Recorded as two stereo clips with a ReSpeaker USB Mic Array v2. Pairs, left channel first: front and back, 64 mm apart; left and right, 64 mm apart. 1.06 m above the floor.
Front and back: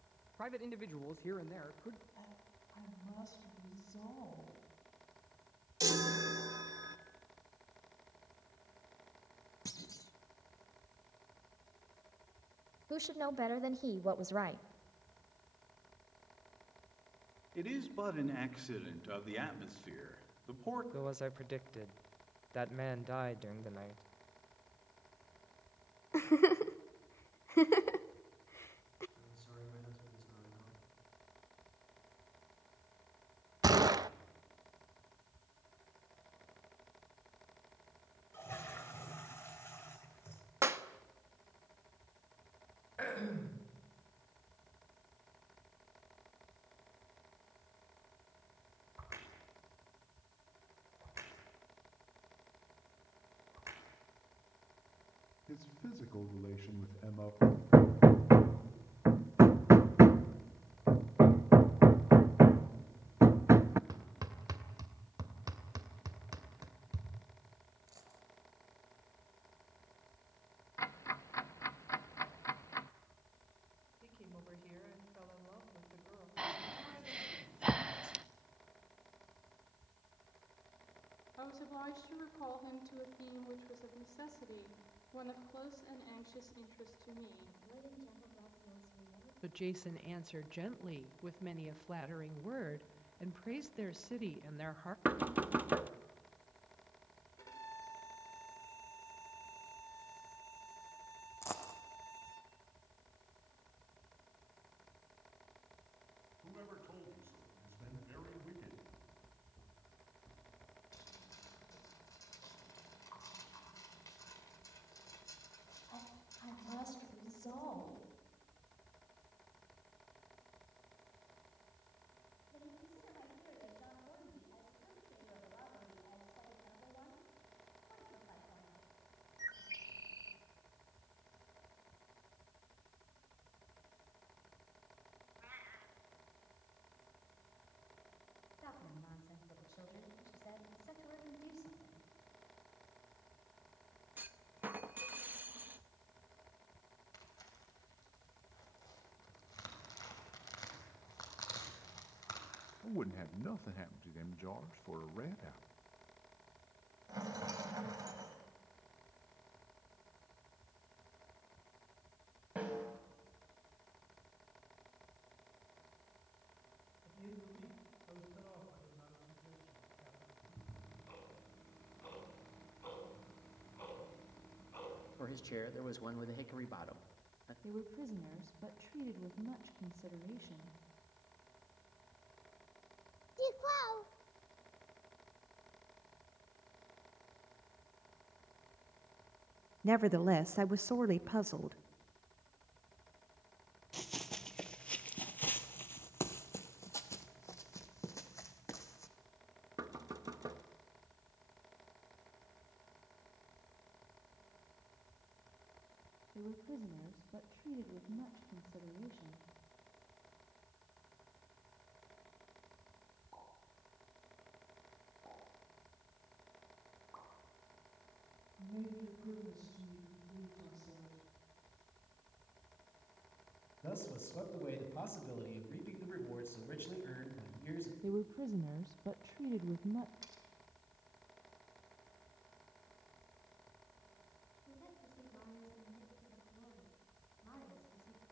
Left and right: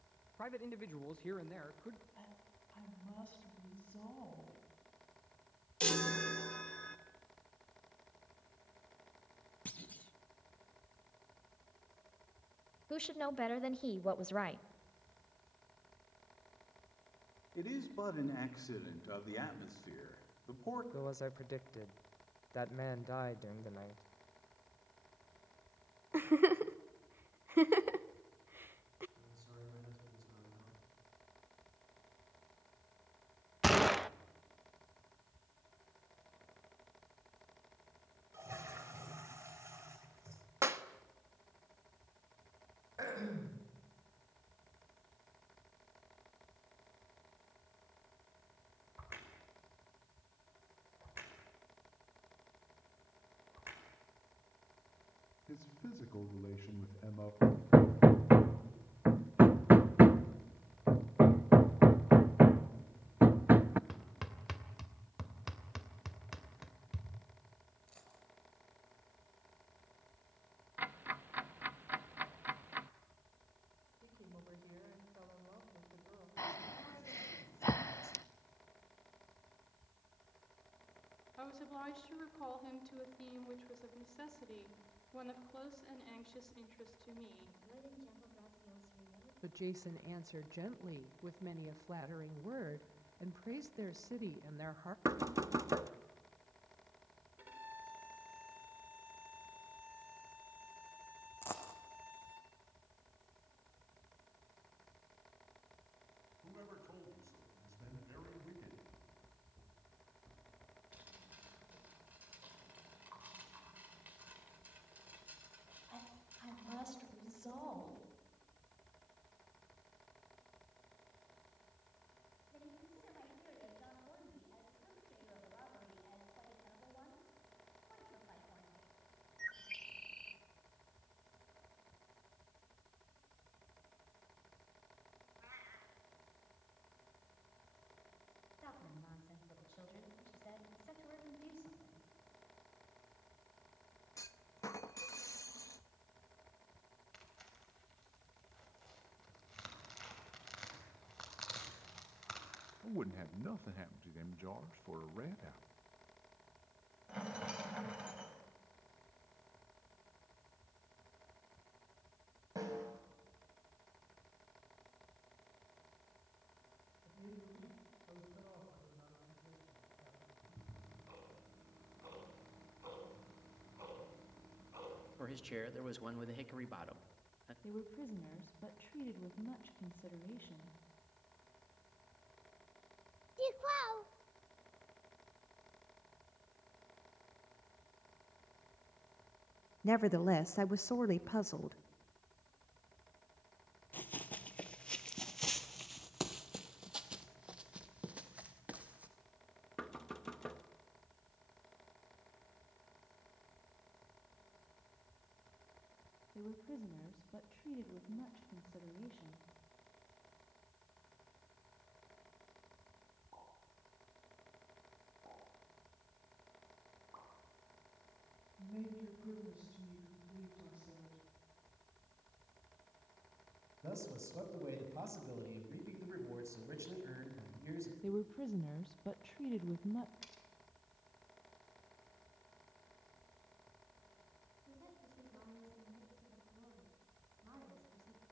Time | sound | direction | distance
0.4 | a man speaking | 120° left | 0.8 m
2.1 | a woman speaking | 20° left | 7.5 m
5.8 | a chime | 165° left | 1.9 m
9.7 | a clunk | 25° left | 1.1 m
12.9 | a woman speaking | 165° left | 1.0 m
17.6 | a man speaking | 100° left | 2.5 m
20.9 | a man speaking | 100° left | 0.7 m
26.1 | a giggle | 40° right | 0.7 m
29.2 | a man speaking | 80° right | 8.5 m
33.6 | a gunshot | straight behind | 0.5 m
38.3 | a toilet flushing | 50° right | 3.5 m
40.6 | a clap | 135° right | 1.3 m
43.0 | throat clearing | 65° right | 6.5 m
49.0 | a crack | 140° right | 5.5 m
55.5 | a man speaking | 40° left | 2.5 m
57.4 | hammering | 145° right | 0.5 m
63.9 | hammering | 175° right | 2.5 m
67.9 | a dropped coin | 165° left | 6.5 m
70.8 | ticking | 35° right | 0.7 m
74.0 | a woman speaking | 105° right | 5 m
76.4 | breathing | 110° left | 0.8 m
81.4 | a woman speaking | 5° left | 3.5 m
87.4 | a woman speaking | straight ahead | 6 m
89.4 | a woman speaking | 100° right | 1.1 m
95.0 | knocking | 115° right | 1.0 m
97.4 | a violin | 30° right | 3.5 m
101.4 | a dropped coin | 40° left | 2.5 m
106.4 | a man speaking | 130° right | 7 m
107.8 | footsteps | 40° right | 8.5 m
110.9 | dripping | 30° right | 4 m
115.9 | a woman speaking | 10° right | 7.5 m
122.5 | a woman speaking | 15° left | 7 m
129.4 | a bird | 170° left | 1.4 m
135.4 | a cat meowing | 125° right | 3 m
138.6 | a woman speaking | 25° left | 5.5 m
144.2 | a clunk | 120° left | 0.9 m
147.1 | tearing paper | 5° left | 6 m
152.8 | a man speaking | 40° right | 1.1 m
157.1 | a rattle | 165° right | 5.5 m
162.6 | a snare drum | 110° right | 6.5 m
167.1 | a man speaking | 90° right | 6.5 m
170.4 | ticking | 50° right | 8.5 m
175.2 | a man speaking | 5° right | 2.0 m
177.6 | a woman speaking | 145° left | 2 m
183.4 | a child speaking | 20° right | 0.6 m
189.8 | a woman speaking | 130° left | 0.6 m
193.9 | running footsteps | 90° left | 1.2 m
199.8 | knocking | 170° left | 1.3 m
206.3 | a woman speaking | 170° left | 1.8 m
213.3 | a pop | 85° right | 7.5 m
218.6 | a woman speaking | 160° right | 7.5 m
223.8 | a man speaking | 55° right | 6 m
228.0 | a woman speaking | 170° left | 0.7 m
230.2 | cutlery clinking | straight behind | 4 m
234.7 | a woman speaking | 50° right | 9 m